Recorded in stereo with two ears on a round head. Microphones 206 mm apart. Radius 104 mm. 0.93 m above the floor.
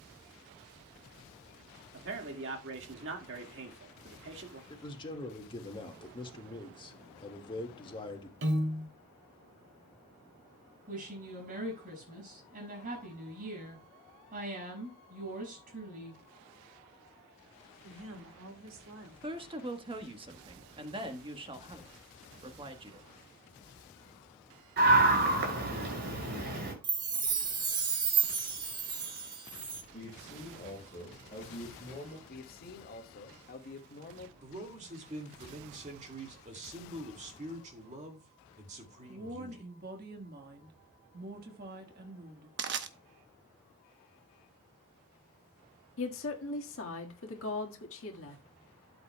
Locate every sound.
1.9 s a man speaking: 55° right (ahead or behind), 1.8 m
4.7 s a man speaking: 20° left (ahead or behind), 1.6 m
8.4 s a piano: 50° right (ahead or behind), 1.4 m
10.9 s a woman speaking: 35° right (ahead or behind), 6 m
17.8 s a woman speaking: 60° right (ahead or behind), 1.9 m
19.2 s a woman speaking: 25° right (ahead or behind), 1.3 m
24.8 s a scream: 45° right (ahead or behind), 6 m
26.8 s a chime: 20° right (ahead or behind), 1.1 m
29.9 s a man speaking: 30° left (ahead or behind), 4 m
32.3 s a man speaking: 45° left (ahead or behind), 1.5 m
34.4 s a man speaking: 30° right (ahead or behind), 2 m
39.1 s a woman speaking: 40° right (ahead or behind), 1.4 m
42.6 s crushing: 50° right (ahead or behind), 0.9 m
46.0 s a woman speaking: 60° left (ahead or behind), 1.7 m